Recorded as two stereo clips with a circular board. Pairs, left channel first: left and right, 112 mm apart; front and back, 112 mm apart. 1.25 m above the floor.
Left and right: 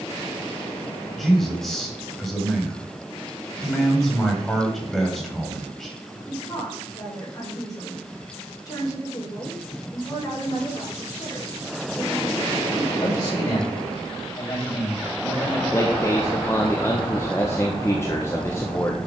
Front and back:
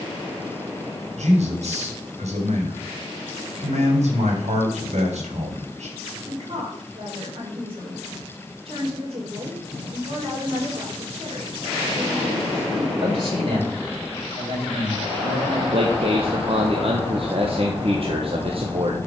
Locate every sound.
1.2 s a man speaking: 175° left, 4 m
6.3 s a woman speaking: 150° left, 5.5 m
13.0 s a man speaking: 145° left, 7 m
15.7 s a man speaking: 155° left, 1.3 m